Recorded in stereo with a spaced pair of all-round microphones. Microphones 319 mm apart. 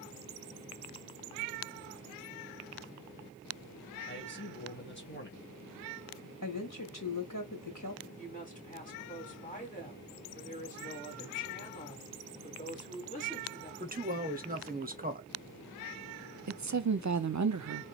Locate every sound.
4.1 s a man speaking: 35° left (ahead or behind), 2 m
6.4 s a woman speaking: 70° left (ahead or behind), 1.9 m
8.2 s a woman speaking: 25° left (ahead or behind), 3.5 m
13.8 s a man speaking: 25° right (ahead or behind), 0.9 m
16.5 s a woman speaking: 55° right (ahead or behind), 0.6 m